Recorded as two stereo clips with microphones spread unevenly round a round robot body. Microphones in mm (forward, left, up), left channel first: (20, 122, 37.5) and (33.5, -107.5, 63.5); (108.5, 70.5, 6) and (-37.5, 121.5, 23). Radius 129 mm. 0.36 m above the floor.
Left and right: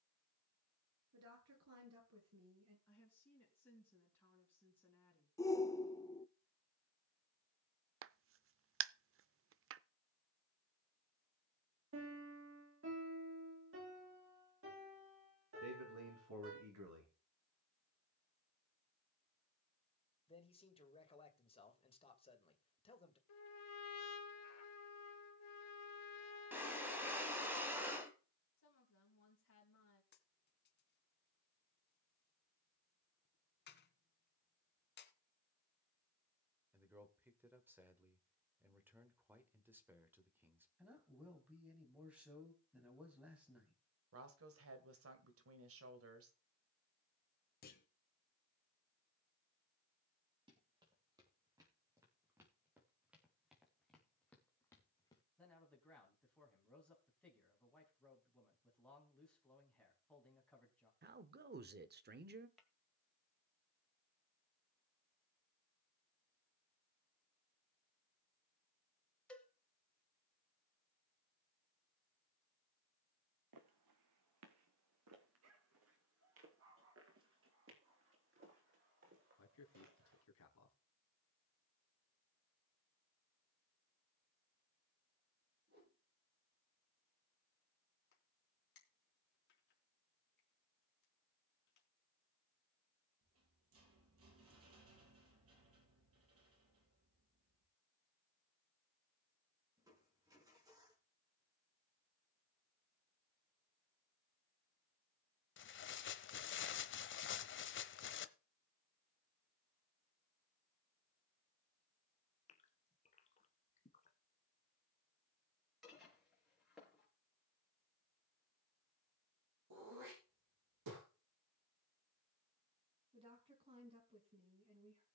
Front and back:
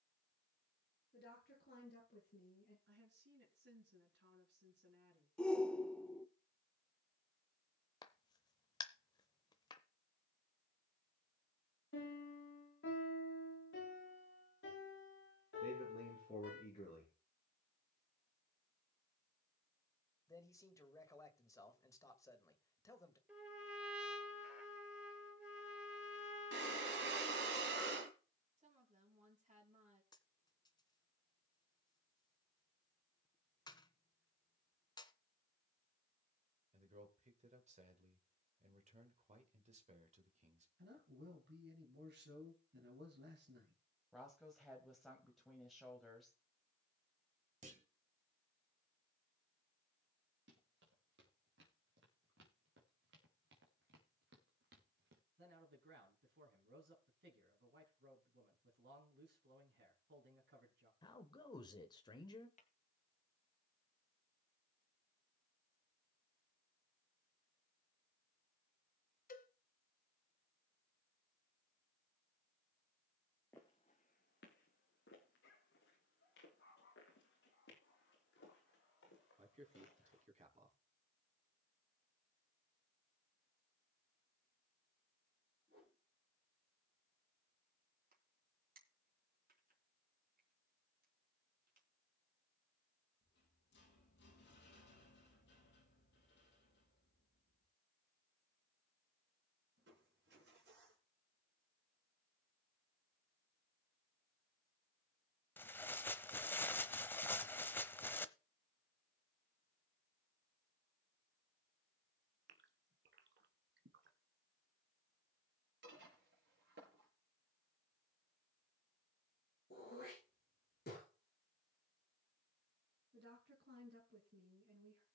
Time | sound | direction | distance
1.1 | a woman speaking | 65° right | 6.5 m
2.9 | a woman speaking | 175° left | 5 m
5.4 | a shout | 45° left | 0.8 m
8.0 | a crack | 70° right | 0.5 m
11.9 | a piano | 50° right | 7.5 m
15.6 | a man speaking | 90° right | 5.5 m
20.3 | a man speaking | 40° left | 2 m
23.3 | a trumpet | 80° left | 3 m
26.5 | breathing | 170° right | 1.5 m
28.6 | a woman speaking | 120° left | 3.5 m
30.1 | a dropped coin | 45° left | 1.4 m
36.7 | a man speaking | 170° right | 1.6 m
40.8 | a man speaking | 175° right | 3 m
44.1 | a woman speaking | 105° right | 2 m
47.6 | a clunk | 125° left | 2 m
50.5 | running footsteps | 160° right | 4 m
55.4 | a man speaking | 175° left | 4 m
61.0 | a man speaking | 60° right | 0.9 m
62.6 | tapping | 5° left | 2.0 m
69.3 | a cowbell | 10° left | 1.6 m
73.5 | footsteps | 105° right | 1.4 m
79.4 | a man speaking | 115° left | 3 m
85.7 | a whoosh | 140° right | 4 m
88.1 | a crack | 140° left | 3.5 m
93.2 | a rattle | 55° right | 6 m
99.8 | crushing | 165° right | 4.5 m
105.6 | tearing paper | 55° left | 0.9 m
112.5 | a gasp | 160° left | 1.2 m
115.8 | dishes clattering | 175° right | 4.5 m
119.7 | throat clearing | 75° right | 5.5 m
123.1 | a woman speaking | 155° right | 4 m